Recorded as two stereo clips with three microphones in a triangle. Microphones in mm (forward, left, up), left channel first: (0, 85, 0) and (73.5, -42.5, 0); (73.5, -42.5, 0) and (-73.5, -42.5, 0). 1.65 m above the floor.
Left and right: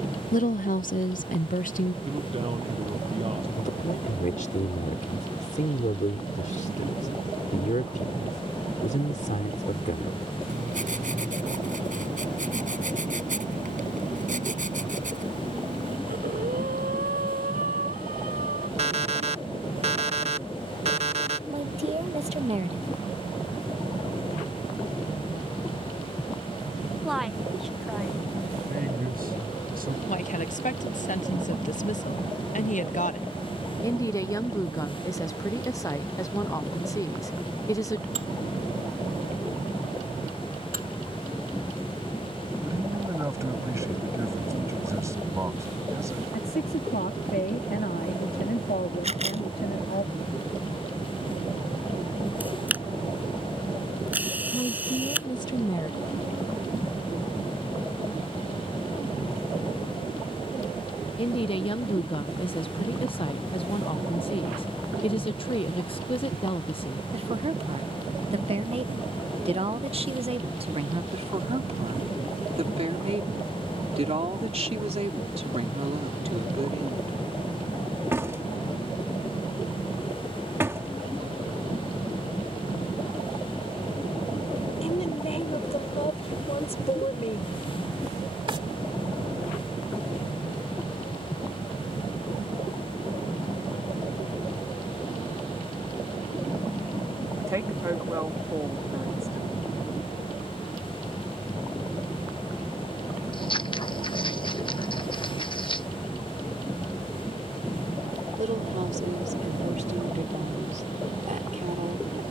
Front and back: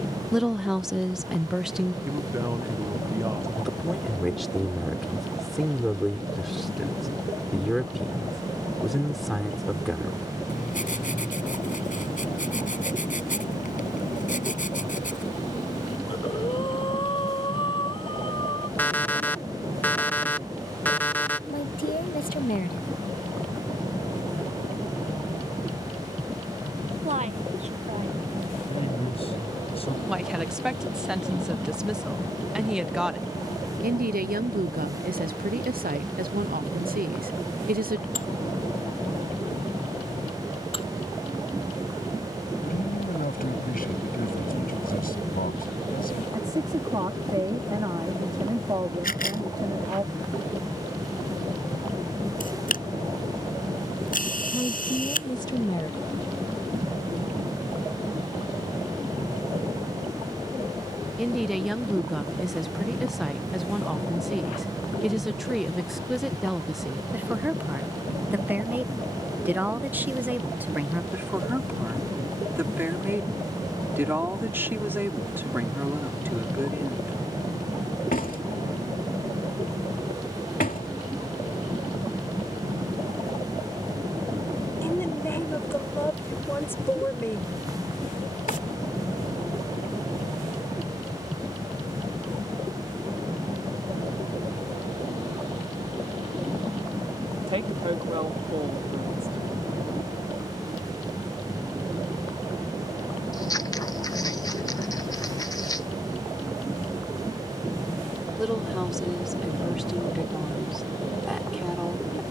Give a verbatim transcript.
Little houses and bursting. You look down into a piazza. The point at which the Americans singularly distanced the Europeans was in the science of government. My dear Mister Meredith. Why? She cried. Mike had expected sentence of dismissal, and he had got it. Indeed, a young blue gum is as pretty a sight as one often sees. It is a... enough to appreciate the difference which exists amongst us. At six o'clock, Faye and I, Lieutenant Baldwin and Lieutenant Alford. My dear Mister Meredith. Indeed, a young blue gum is as pretty a sight as one often sees. It is a tree of exquisite delicacy. But for her part, the fair maiden did all that she was able to bring her. But for her part, the fair maiden did all that she was able to bring her love to a good end. In the name of the love you once bore me. Take the Hopewell forward. Little houses and bursting big arms, fat cattle,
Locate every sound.
0.3 s a woman speaking: 95° left
2.0 s a man speaking: 110° right
3.6 s a man speaking: 90° left
10.5 s writing: 30° right
16.1 s breathing: 55° right
18.8 s an alarm clock: 75° right
21.5 s a woman speaking: 15° right
27.1 s a woman speaking: 150° right
28.7 s a man speaking: 50° right
30.1 s a woman speaking: 95° left
33.8 s a woman speaking: 175° right
38.1 s dishes clattering: 20° right
40.7 s dishes clattering: 50° right
42.6 s a man speaking: 10° left
46.3 s a woman speaking: 120° left
49.0 s a camera shutter: 15° right
52.4 s a camera shutter: 20° left
54.5 s a woman speaking: 60° left
61.2 s a woman speaking: 95° left
67.1 s a woman speaking: 105° right
71.1 s a woman speaking: 105° right
78.1 s a door slam: 15° left
84.8 s a woman speaking: 75° left
88.5 s a drawer: 10° right
97.5 s a woman speaking: 130° right
103.3 s scissors: 65° left
108.4 s a woman speaking: 95° right